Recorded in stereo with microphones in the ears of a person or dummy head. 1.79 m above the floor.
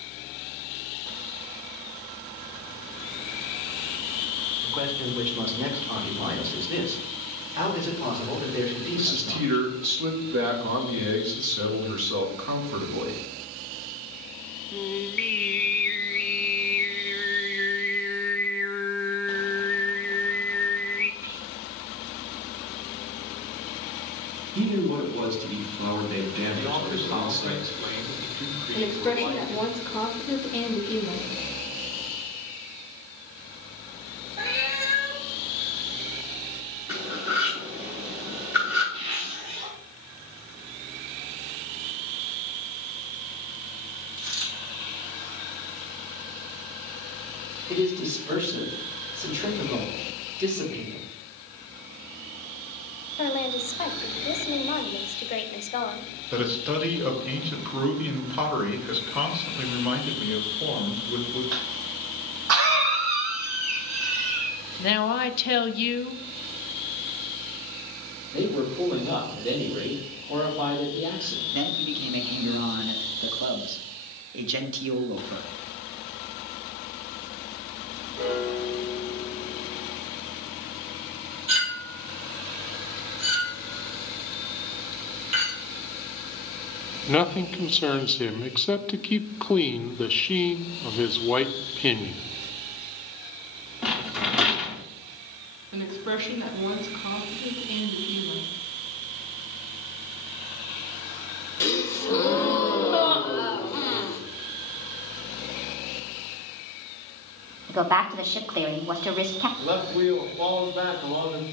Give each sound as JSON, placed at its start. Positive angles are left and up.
{"t": 4.6, "sound": "a man speaking", "side_deg": -5, "distance_m": 1.2}
{"t": 9.0, "sound": "a man speaking", "side_deg": -65, "distance_m": 1.2}
{"t": 14.7, "sound": "singing", "side_deg": 10, "distance_m": 0.6}
{"t": 21.2, "sound": "whispering", "side_deg": -15, "distance_m": 0.7}
{"t": 24.6, "sound": "a man speaking", "side_deg": -55, "distance_m": 2.5}
{"t": 26.5, "sound": "a man speaking", "side_deg": -15, "distance_m": 2.5}
{"t": 28.7, "sound": "a woman speaking", "side_deg": 15, "distance_m": 2.5}
{"t": 34.4, "sound": "a cat meowing", "side_deg": -15, "distance_m": 1.3}
{"t": 36.9, "sound": "cutlery clinking", "side_deg": -20, "distance_m": 1.2}
{"t": 38.9, "sound": "a zipper", "side_deg": -25, "distance_m": 2.5}
{"t": 44.2, "sound": "a dropped coin", "side_deg": -50, "distance_m": 2.0}
{"t": 47.7, "sound": "a man speaking", "side_deg": -15, "distance_m": 3.5}
{"t": 53.2, "sound": "a woman speaking", "side_deg": 40, "distance_m": 0.7}
{"t": 56.3, "sound": "a man speaking", "side_deg": -5, "distance_m": 1.6}
{"t": 61.5, "sound": "a cough", "side_deg": -75, "distance_m": 0.7}
{"t": 64.8, "sound": "a woman speaking", "side_deg": 55, "distance_m": 0.7}
{"t": 68.3, "sound": "a man speaking", "side_deg": -45, "distance_m": 2.0}
{"t": 71.5, "sound": "a man speaking", "side_deg": -65, "distance_m": 0.8}
{"t": 78.2, "sound": "a piano", "side_deg": -10, "distance_m": 1.4}
{"t": 81.5, "sound": "a clink", "side_deg": -30, "distance_m": 1.4}
{"t": 87.1, "sound": "a man speaking", "side_deg": 10, "distance_m": 0.5}
{"t": 93.8, "sound": "a rattle", "side_deg": -10, "distance_m": 0.7}
{"t": 95.7, "sound": "a woman speaking", "side_deg": -70, "distance_m": 1.5}
{"t": 101.6, "sound": "a gasp", "side_deg": 15, "distance_m": 0.8}
{"t": 107.7, "sound": "a woman speaking", "side_deg": -20, "distance_m": 0.6}
{"t": 109.6, "sound": "a man speaking", "side_deg": -35, "distance_m": 0.7}